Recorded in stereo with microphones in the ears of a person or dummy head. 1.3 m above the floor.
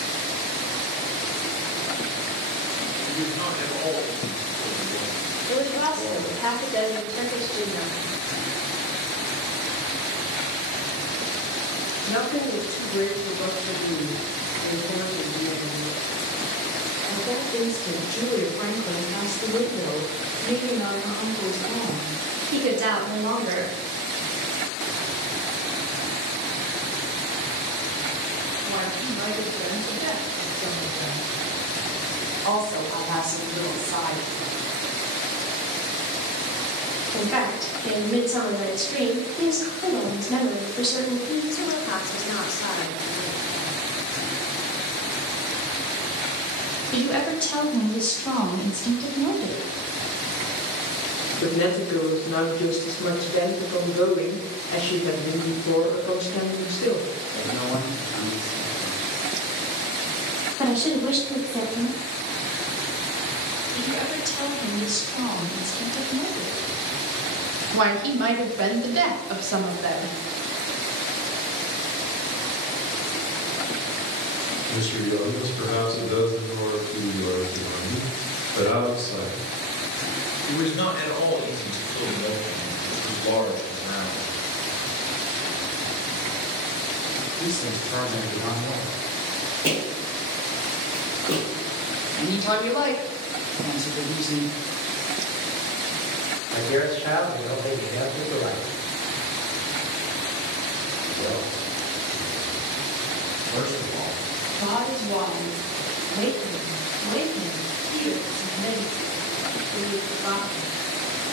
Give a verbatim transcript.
did not have all. It was possible with half a dozen Turkish gendarmes. Nothing was too great for Buster to do. At that instant, Julia Franklin passed the window, leaning on her uncle's arm. He could doubt no longer. Why, he might have been to death with some of them. Also, I have some little side. In fact, in Midsummer Night's Dream, he is calling on his memory for certain things. Sir Wilcox was not sorry. Did you ever tell him his strong, instinctive motive? But Nethergirl was now just as much bent upon going as she had been before upon standing still. No one But I should wish to accept him. Did you ever tell him his strong, instinctive motive? Why, he might have been the death of some of them. Mister Young's perhaps a dozen or two yards behind me, but out of sight. It was not at all easy to kill the motion, which was large and round. These things Tarzan did not know. Anytime you like, answered the reason. My dearest child, you know that you have to delight. Well, first of all, God is wise. Wake him, wake him, tears and medicine. We have forgotten.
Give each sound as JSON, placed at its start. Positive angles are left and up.
{"t": 3.0, "sound": "a man speaking", "side_deg": 25, "distance_m": 1.2}
{"t": 5.5, "sound": "a woman speaking", "side_deg": 25, "distance_m": 1.0}
{"t": 12.1, "sound": "a woman speaking", "side_deg": 65, "distance_m": 0.6}
{"t": 17.1, "sound": "a woman speaking", "side_deg": 15, "distance_m": 0.8}
{"t": 22.5, "sound": "a woman speaking", "side_deg": -65, "distance_m": 0.9}
{"t": 28.6, "sound": "a woman speaking", "side_deg": -35, "distance_m": 0.7}
{"t": 32.4, "sound": "a woman speaking", "side_deg": -80, "distance_m": 0.9}
{"t": 37.1, "sound": "a woman speaking", "side_deg": -5, "distance_m": 1.1}
{"t": 41.5, "sound": "a woman speaking", "side_deg": 80, "distance_m": 0.7}
{"t": 46.9, "sound": "a woman speaking", "side_deg": 5, "distance_m": 0.7}
{"t": 51.4, "sound": "a woman speaking", "side_deg": 75, "distance_m": 0.6}
{"t": 57.3, "sound": "a man speaking", "side_deg": 45, "distance_m": 0.9}
{"t": 60.6, "sound": "a woman speaking", "side_deg": -15, "distance_m": 0.9}
{"t": 63.7, "sound": "a woman speaking", "side_deg": -25, "distance_m": 1.4}
{"t": 67.7, "sound": "a woman speaking", "side_deg": -80, "distance_m": 0.6}
{"t": 74.7, "sound": "a man speaking", "side_deg": 70, "distance_m": 1.0}
{"t": 80.5, "sound": "a man speaking", "side_deg": 60, "distance_m": 0.9}
{"t": 87.4, "sound": "a man speaking", "side_deg": 5, "distance_m": 1.0}
{"t": 89.6, "sound": "footsteps", "side_deg": -20, "distance_m": 1.9}
{"t": 92.2, "sound": "a woman speaking", "side_deg": 20, "distance_m": 0.7}
{"t": 96.5, "sound": "a man speaking", "side_deg": 35, "distance_m": 1.0}
{"t": 101.0, "sound": "a man speaking", "side_deg": -50, "distance_m": 1.2}
{"t": 104.5, "sound": "a woman speaking", "side_deg": -30, "distance_m": 1.5}
{"t": 107.9, "sound": "a woman speaking", "side_deg": 15, "distance_m": 1.4}